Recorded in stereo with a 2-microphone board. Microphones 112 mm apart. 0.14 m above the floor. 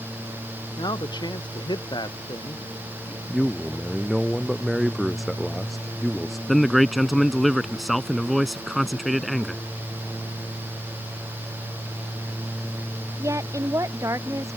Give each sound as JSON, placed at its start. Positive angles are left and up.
{"t": 0.8, "sound": "a man speaking", "side_deg": 40}
{"t": 3.3, "sound": "a man speaking", "side_deg": 0}
{"t": 6.5, "sound": "a man speaking", "side_deg": 0}
{"t": 13.2, "sound": "a woman speaking", "side_deg": -25}